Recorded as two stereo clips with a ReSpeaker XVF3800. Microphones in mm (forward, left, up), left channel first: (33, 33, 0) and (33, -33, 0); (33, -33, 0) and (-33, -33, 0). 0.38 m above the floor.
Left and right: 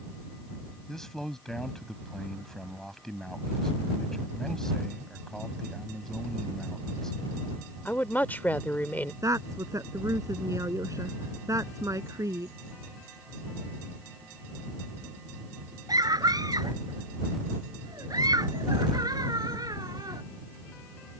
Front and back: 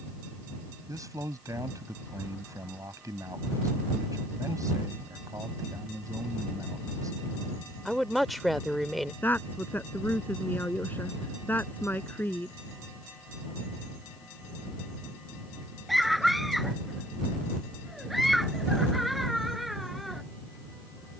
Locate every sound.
0.9 s a man speaking: 170° left
7.8 s a woman speaking: 95° left
9.2 s a woman speaking: 60° right
15.9 s a scream: 90° right